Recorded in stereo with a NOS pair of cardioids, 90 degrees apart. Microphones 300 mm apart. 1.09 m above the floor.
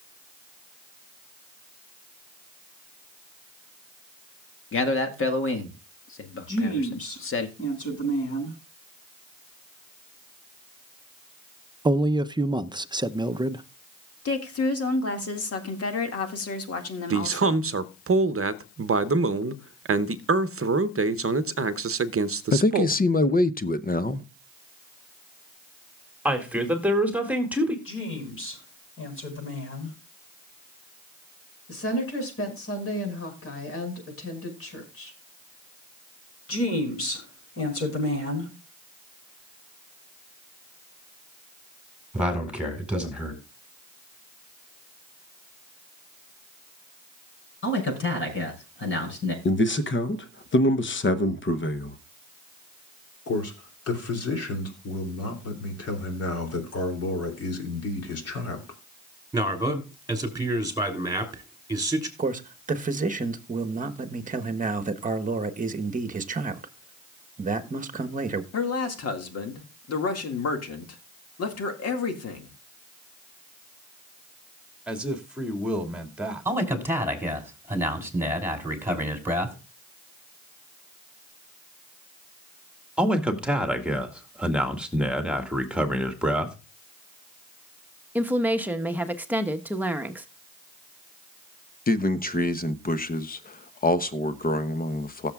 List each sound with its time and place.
4.7 s a man speaking: 45° left, 1.7 m
6.5 s a woman speaking: 40° left, 8 m
11.8 s a man speaking: 15° right, 0.6 m
14.2 s a woman speaking: 55° left, 2 m
17.1 s a man speaking: 50° right, 0.8 m
22.5 s a man speaking: 30° left, 0.5 m
26.2 s a woman speaking: 5° right, 2 m
27.9 s a woman speaking: 45° left, 8 m
31.7 s a woman speaking: 50° left, 5.5 m
36.5 s a woman speaking: 50° left, 7 m
42.1 s a man speaking: 5° right, 4.5 m
47.6 s a man speaking: 40° left, 6.5 m
49.5 s a man speaking: 40° left, 0.9 m
53.3 s a man speaking: 55° left, 3 m
59.3 s a man speaking: 10° right, 3 m
62.2 s a man speaking: 25° right, 1.2 m
68.5 s a man speaking: 60° left, 2.0 m
74.9 s a man speaking: 5° right, 2 m
76.5 s a man speaking: 10° right, 3 m
83.0 s a man speaking: 5° right, 1.8 m
88.2 s a woman speaking: 5° right, 1.2 m
91.9 s a man speaking: 30° left, 0.9 m